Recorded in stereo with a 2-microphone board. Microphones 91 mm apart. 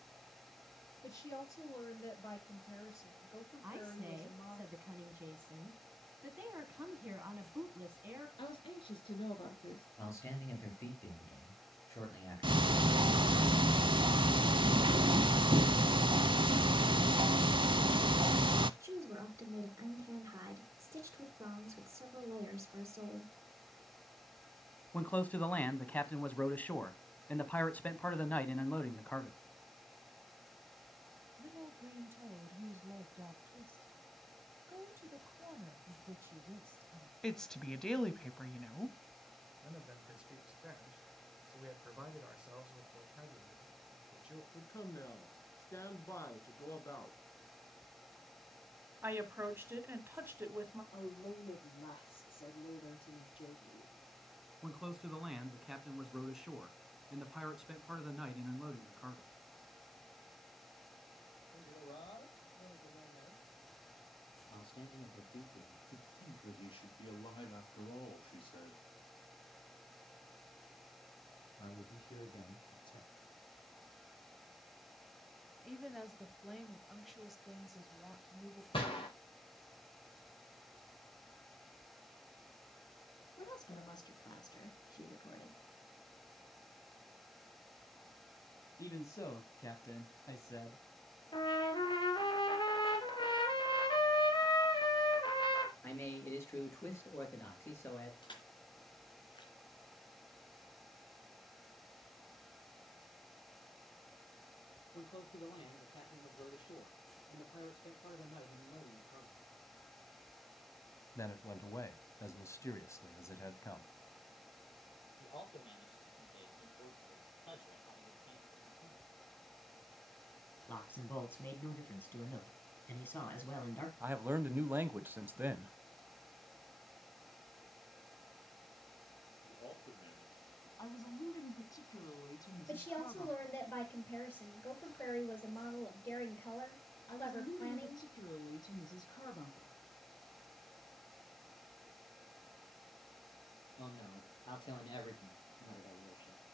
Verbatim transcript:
But she also learned that by comparison, Gopher Prairie I say, was a mod- said the cunning Jason, that they are come here on a bootless air. I was anxious to know about this. While standing at their feet the other day, shortly after... Shoes were often made of untanned hide, stitched with thongs with several layers for a sole. When close to the land, the captain was rowed ashore, and the pirates spent part of the night in unloading the cargo. Little green toad, you'd like that twist. Go to the corner and get your wrist. It's to be a daily paper, you know. None of them could speak Spanish, so we had provided ourselves with vocabulary. But you would come now. Stand by to go about. I approached it and touched it with my... A load of lass, said Lord Anthony Jogi. When close to the land, the captain was rowed ashore, and the pirates spent part of the night in unloading the cargo. Ready to ride? One of the men asked. While standing at their feet the other. To think that he should be alive after all, she said. I will be here again at ten. Even as the flame of unctuous things is wont to move upon. What else but a mustard plaster? She retorted. Even so, Captain, I said. I may, it is true, twist orthodoxy so as... When close to the land, the captain was rowed ashore, and the pirates spent part of the night in unloading the cargo. Then it went away, as mysteriously as it had come. He also managed to convey his wordful pleasure at having obtained what he came. Locks and bolts made no difference to a note, and he saw as well in dark... I have learned a new language since then. He also managed... I was alluding particularly to Missus But she also Clever. learned that by comparison, Gopher Prairie was a model of daring color, clever planning... particularly to Missus Carbuncle. Oh no, I'll tell him everything about it, Your Worship.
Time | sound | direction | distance
1.0 | a woman speaking | 35° left (ahead or behind) | 4 m
3.6 | a woman speaking | 20° right (ahead or behind) | 2.5 m
8.4 | a woman speaking | 70° left (ahead or behind) | 3 m
10.0 | a man speaking | 30° left (ahead or behind) | 5.5 m
12.4 | ticking | 60° right (ahead or behind) | 0.5 m
18.8 | a woman speaking | 30° right (ahead or behind) | 3 m
24.9 | a man speaking | 15° left (ahead or behind) | 1.2 m
31.4 | a woman speaking | 25° right (ahead or behind) | 1.7 m
37.2 | a woman speaking | 5° left (ahead or behind) | 1.3 m
39.6 | a man speaking | 10° right (ahead or behind) | 3 m
44.5 | a man speaking | 30° left (ahead or behind) | 2.5 m
49.0 | a woman speaking | 25° right (ahead or behind) | 1.9 m
50.9 | a woman speaking | 80° left | 6.5 m
54.6 | a man speaking | 5° right (ahead or behind) | 2 m
61.5 | a woman speaking | 60° left (ahead or behind) | 5.5 m
64.5 | a man speaking | 70° left (ahead or behind) | 6 m
65.9 | a man speaking | 70° left (ahead or behind) | 6 m
71.6 | a man speaking | 60° left (ahead or behind) | 4 m
75.6 | a woman speaking | centre (ahead or behind) | 1.1 m
78.7 | a gunshot | 75° left (ahead or behind) | 6 m
83.4 | a woman speaking | 50° left (ahead or behind) | 3.5 m
88.8 | a man speaking | 35° left (ahead or behind) | 1.9 m
91.3 | a trumpet | 60° left (ahead or behind) | 2.5 m
95.8 | a man speaking | 30° left (ahead or behind) | 4.5 m
98.2 | crushing | 65° left (ahead or behind) | 3.5 m
104.9 | a man speaking | 75° left (ahead or behind) | 6 m
111.2 | a man speaking | 35° left (ahead or behind) | 1.4 m
115.2 | a man speaking | 75° left (ahead or behind) | 6.5 m
120.7 | a man speaking | 25° left (ahead or behind) | 5.5 m
124.0 | a man speaking | 20° right (ahead or behind) | 1.0 m
129.4 | a man speaking | 70° left (ahead or behind) | 4.5 m
130.8 | a woman speaking | 45° left (ahead or behind) | 1.9 m
132.7 | a woman speaking | 25° left (ahead or behind) | 4.5 m
137.1 | a woman speaking | 45° left (ahead or behind) | 3.5 m
143.8 | a man speaking | 65° left (ahead or behind) | 5.5 m